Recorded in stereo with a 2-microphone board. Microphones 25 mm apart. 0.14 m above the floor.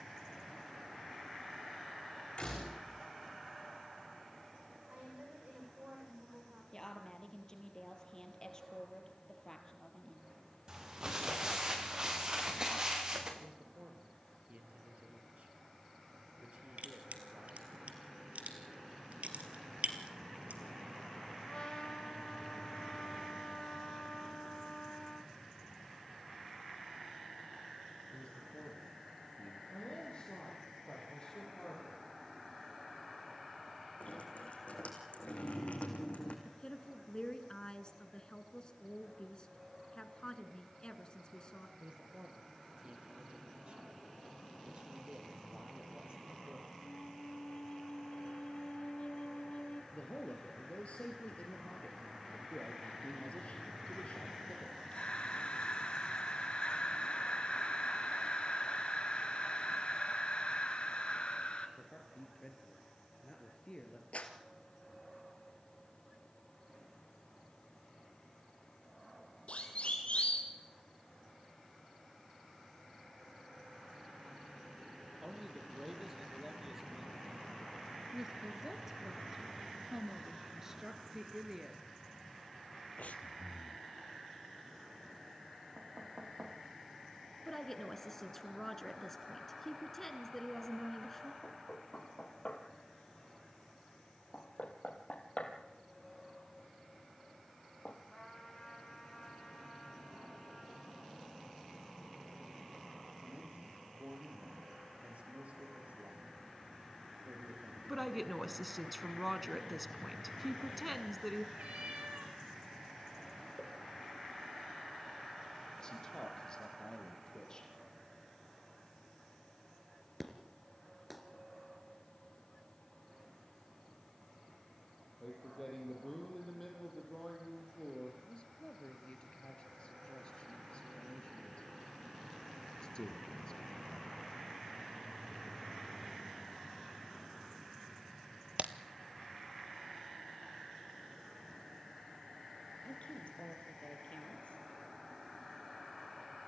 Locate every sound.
2.4 s a door slam: 45° left (ahead or behind), 9 m
4.9 s a woman speaking: 60° right (ahead or behind), 9.5 m
6.7 s a woman speaking: 25° left (ahead or behind), 3 m
10.7 s crumpling: 25° right (ahead or behind), 4 m
13.4 s a man speaking: 65° right (ahead or behind), 3.5 m
16.8 s crushing: 65° right (ahead or behind), 2 m
21.5 s a trumpet: 30° left (ahead or behind), 2.5 m
28.1 s a man speaking: 60° left (ahead or behind), 3 m
29.7 s a man speaking: 40° left (ahead or behind), 5.5 m
34.0 s dripping: 60° left (ahead or behind), 3.5 m
36.5 s a woman speaking: 35° left (ahead or behind), 1.7 m
41.8 s a man speaking: 50° right (ahead or behind), 4 m
46.7 s a flute: 55° left (ahead or behind), 1.8 m
49.9 s a man speaking: 55° left (ahead or behind), 2.5 m
54.9 s breathing: 50° left (ahead or behind), 2 m
61.8 s a man speaking: 35° left (ahead or behind), 2 m
64.1 s a clap: 60° left (ahead or behind), 2 m
69.5 s a siren: 60° left (ahead or behind), 4 m; by 70.5 s 55° left (ahead or behind), 4.5 m
75.2 s a man speaking: 10° right (ahead or behind), 3.5 m
78.1 s a woman speaking: 15° right (ahead or behind), 1.7 m
83.0 s breathing: 70° left (ahead or behind), 1.2 m
85.8 s knocking: 60° right (ahead or behind), 3.5 m
87.5 s a woman speaking: 10° left (ahead or behind), 1.4 m
91.4 s knocking: 55° left (ahead or behind), 2.5 m
98.1 s a trumpet: 25° left (ahead or behind), 9.5 m
103.2 s a man speaking: 65° right (ahead or behind), 7 m
107.9 s a woman speaking: centre (ahead or behind), 1.0 m
111.5 s a cat meowing: 70° right (ahead or behind), 7.5 m
113.6 s a pop: 75° left (ahead or behind), 2.5 m
115.8 s a man speaking: 30° left (ahead or behind), 4.5 m
120.2 s an explosion: 5° right (ahead or behind), 2.5 m
125.2 s a man speaking: 20° left (ahead or behind), 3.5 m
128.2 s a woman speaking: 45° left (ahead or behind), 2 m
132.8 s a man speaking: 35° left (ahead or behind), 1.9 m
138.6 s a crack: 65° right (ahead or behind), 0.8 m
142.8 s a woman speaking: 60° left (ahead or behind), 3.5 m